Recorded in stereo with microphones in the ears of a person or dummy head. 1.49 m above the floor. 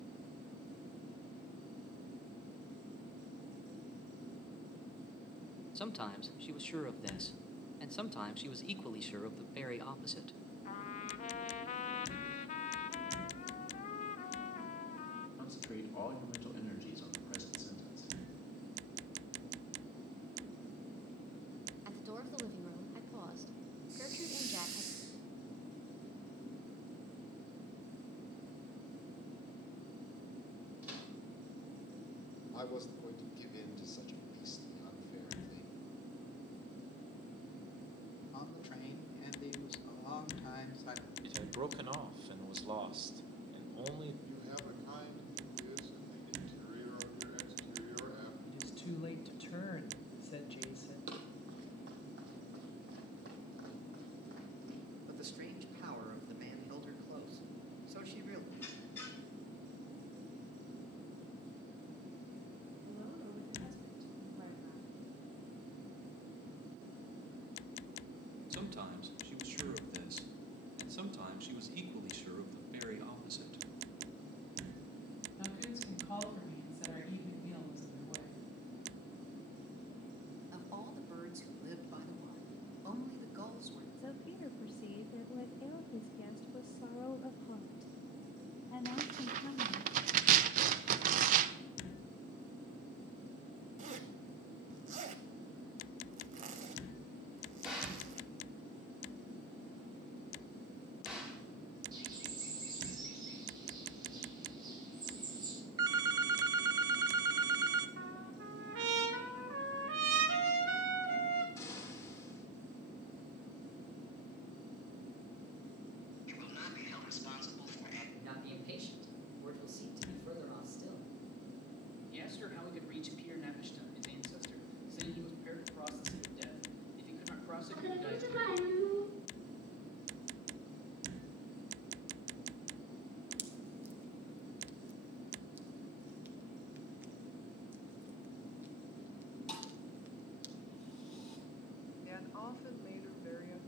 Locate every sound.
5.8 s a man speaking: 5° left (ahead or behind), 0.7 m
10.7 s a trumpet: 45° left (ahead or behind), 0.5 m
15.4 s a man speaking: 15° left (ahead or behind), 1.9 m
21.9 s a woman speaking: 20° right (ahead or behind), 1.2 m
23.9 s a hiss: 65° right (ahead or behind), 5.5 m
30.8 s a microwave: 15° right (ahead or behind), 6.5 m
32.5 s a man speaking: 20° left (ahead or behind), 2 m
38.3 s a man speaking: 30° left (ahead or behind), 1.4 m
41.2 s a man speaking: 35° right (ahead or behind), 1.1 m
44.2 s a man speaking: 35° right (ahead or behind), 3.5 m
48.4 s a woman speaking: 35° left (ahead or behind), 1.1 m
51.1 s running footsteps: 60° right (ahead or behind), 3 m
55.1 s a man speaking: 65° right (ahead or behind), 2 m
58.5 s a squeak: 10° left (ahead or behind), 4.5 m
62.8 s a woman speaking: 30° right (ahead or behind), 1.7 m
68.5 s a man speaking: 60° right (ahead or behind), 1.5 m
75.4 s a woman speaking: 15° left (ahead or behind), 6.5 m
80.5 s a woman speaking: 20° right (ahead or behind), 2 m
84.0 s a woman speaking: 25° left (ahead or behind), 0.6 m
88.8 s tearing paper: 50° right (ahead or behind), 0.6 m
93.8 s a zipper: 40° right (ahead or behind), 1.0 m
97.6 s a gunshot: 10° right (ahead or behind), 3 m
101.9 s a bird: 30° right (ahead or behind), 4.5 m
105.8 s a phone ringing: 30° right (ahead or behind), 0.7 m
108.0 s a trumpet: 80° right, 2 m
111.5 s an explosion: 15° left (ahead or behind), 2 m
116.3 s a man speaking: 15° left (ahead or behind), 5 m
118.2 s a man speaking: 65° right (ahead or behind), 4.5 m
122.1 s a man speaking: 5° left (ahead or behind), 4 m
127.7 s singing: 60° right (ahead or behind), 2 m
133.4 s a pop: 15° right (ahead or behind), 1.0 m
139.5 s a thud: centre (ahead or behind), 8 m
142.0 s a woman speaking: 20° left (ahead or behind), 0.9 m